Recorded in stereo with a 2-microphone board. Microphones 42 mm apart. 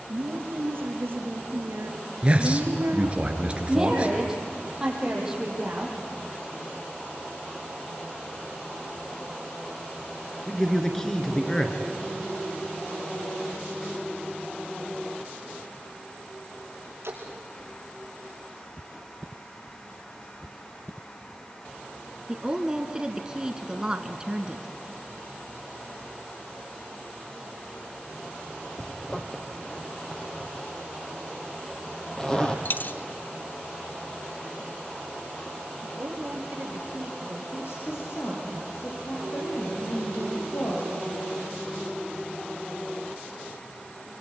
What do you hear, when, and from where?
0.1 s a woman speaking: 60° right (ahead or behind), 3.5 m
2.2 s a man speaking: 30° right (ahead or behind), 2.5 m
3.7 s a woman speaking: 15° right (ahead or behind), 5.5 m
10.5 s a man speaking: 15° left (ahead or behind), 3 m
17.0 s a splash: 75° right (ahead or behind), 5 m
22.3 s a woman speaking: 15° right (ahead or behind), 1.8 m
28.8 s a zipper: 20° left (ahead or behind), 2.5 m
32.6 s a dropped coin: 50° left (ahead or behind), 0.8 m
35.8 s a woman speaking: 45° right (ahead or behind), 5 m
37.5 s a woman speaking: 70° left (ahead or behind), 5.5 m